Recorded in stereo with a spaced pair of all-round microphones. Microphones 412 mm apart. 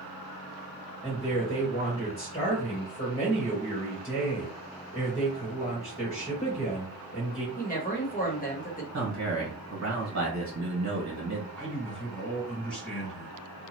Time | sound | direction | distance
1.0 | a woman speaking | 15° left (ahead or behind) | 1.4 m
7.6 | a woman speaking | 20° left (ahead or behind) | 1.3 m
8.9 | a man speaking | 40° right (ahead or behind) | 1.8 m
11.6 | a man speaking | 5° left (ahead or behind) | 2 m